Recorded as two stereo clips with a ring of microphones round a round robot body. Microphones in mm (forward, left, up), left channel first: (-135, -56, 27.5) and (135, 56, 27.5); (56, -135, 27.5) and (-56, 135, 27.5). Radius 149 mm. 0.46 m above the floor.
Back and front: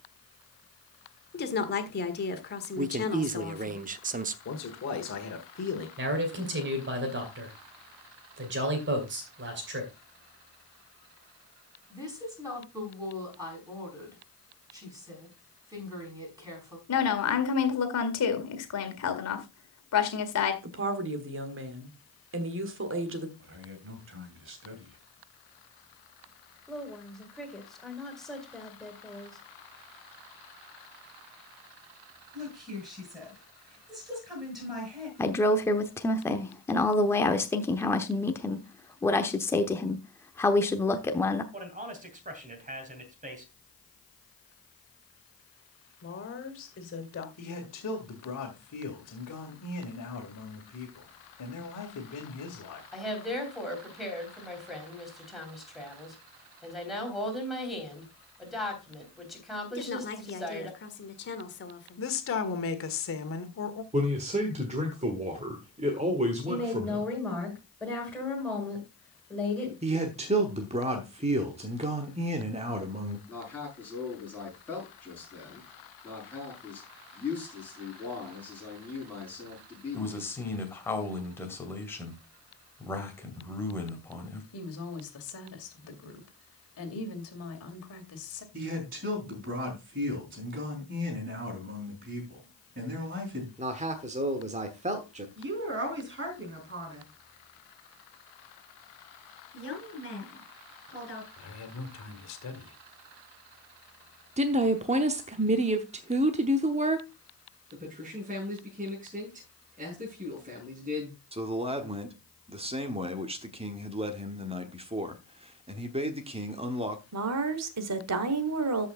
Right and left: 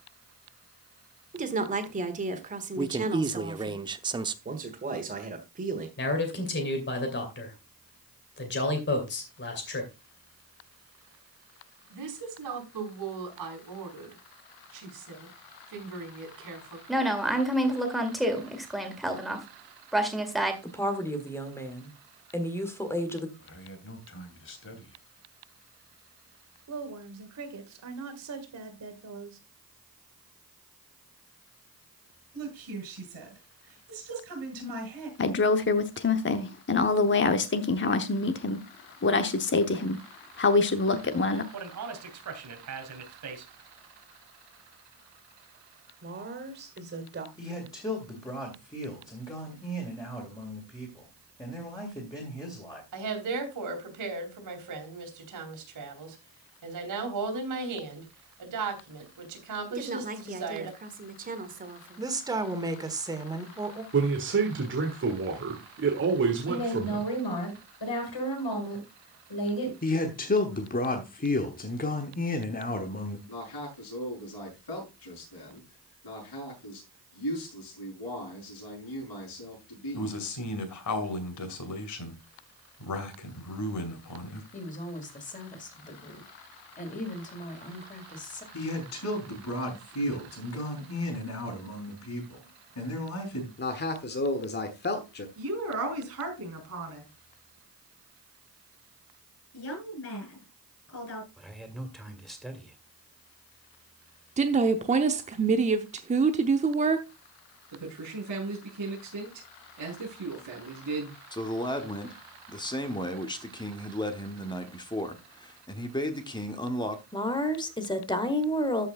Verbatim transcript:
He does not like the idea of crossing we the channel so We can easily arrange some... Once or twice I had a feeling... Narrative continued by the Doctor. The Jolly Boat's last trip. This is not the wool I ordered, she said, fingering it carefully. No, no, I'm coming to look on too, exclaimed Kalganov, brushing aside the poverty of the young man and the youthful age of the... I had no time to study. Glowworms and crickets are not such bad bedfellows. Look here, she said. This just come into my head. I drove here with Timothy, and all the way I was thinking how I should meet him, what I should say to him, how we should look at one another. What an honest expression it has in its face. Lars is a doctor. He had tilled the broad fields and gone in and out among the people, and their life had been his life. I have therefore prepared for my friend, Mister Thomas Travers, as I now hold in my hand a document which accomplishes the desire. He does not like the idea of crossing the channel so often. This star will make us salmon. When he essayed to drink the water, it always went from him. He made no remark, but after a moment, laid it. He had tilled the broad fields and gone in and out among... Not half as old as I felt just then, not half as uselessly wise as I knew myself to be. It was a scene of howling desolation, wrack and ruin upon him. He was always the saddest of the group. And even to my unpracticed sense. He had tilled the broad fields and gone in and out among the people, and their life had... Not half as old as I felt just... You were always harping upon it. Young man called out... But I had no time to study it. Didn't I appoint a committee of two to do the work? The patrician families became extinct, as the feudal families did. So the lad went the same way which the king had led him the night before. And he bade the king unlock... Mars is a dying world.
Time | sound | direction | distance
1.3 | a woman speaking | 165° left | 1.7 m
2.8 | a man speaking | 55° left | 0.8 m
4.5 | a man speaking | 170° left | 1.6 m
6.0 | a man speaking | 20° right | 2.5 m
11.9 | a woman speaking | 100° left | 5 m
16.9 | a woman speaking | 155° right | 2 m
20.6 | a woman speaking | 10° left | 1.7 m
23.4 | a man speaking | 20° right | 2.5 m
26.7 | a woman speaking | 115° left | 2.5 m
32.3 | a woman speaking | 100° left | 6 m
35.2 | a woman speaking | 80° right | 0.9 m
41.5 | a man speaking | 85° left | 2.5 m
46.0 | a woman speaking | 160° left | 2 m
47.4 | a man speaking | 140° right | 2.5 m
52.9 | a woman speaking | 110° left | 3.5 m
59.7 | a woman speaking | 165° left | 1.8 m
62.0 | a woman speaking | 175° right | 1.7 m
63.9 | a man speaking | 85° left | 1.6 m
66.5 | a woman speaking | 70° right | 7.5 m
69.8 | a man speaking | 30° right | 1.2 m
73.3 | a man speaking | 75° right | 7 m
79.9 | a man speaking | 75° right | 2.5 m
84.5 | a woman speaking | 130° right | 2.5 m
88.5 | a man speaking | 35° right | 3.5 m
93.6 | a man speaking | 35° right | 1.3 m
95.4 | a woman speaking | 70° left | 4.5 m
99.5 | a woman speaking | 110° right | 6 m
101.4 | a man speaking | 155° right | 2.5 m
104.4 | a woman speaking | 70° left | 0.8 m
107.7 | a man speaking | 85° left | 5 m
111.3 | a man speaking | 15° right | 1.3 m
117.1 | a woman speaking | 5° left | 1.3 m